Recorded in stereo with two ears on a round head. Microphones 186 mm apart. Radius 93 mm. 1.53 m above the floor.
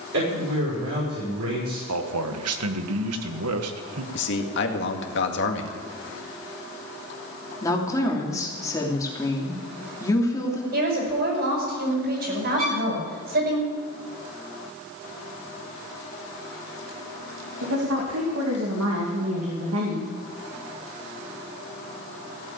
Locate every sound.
0.1 s a man speaking: 75° right (ahead or behind), 6 m
1.9 s a man speaking: 85° right, 1.5 m
4.1 s a man speaking: 60° left (ahead or behind), 2 m
7.6 s a woman speaking: 15° left (ahead or behind), 3 m
10.7 s a woman speaking: 50° right (ahead or behind), 6 m
12.6 s a violin: 40° right (ahead or behind), 5 m
17.6 s a woman speaking: 75° right (ahead or behind), 2.5 m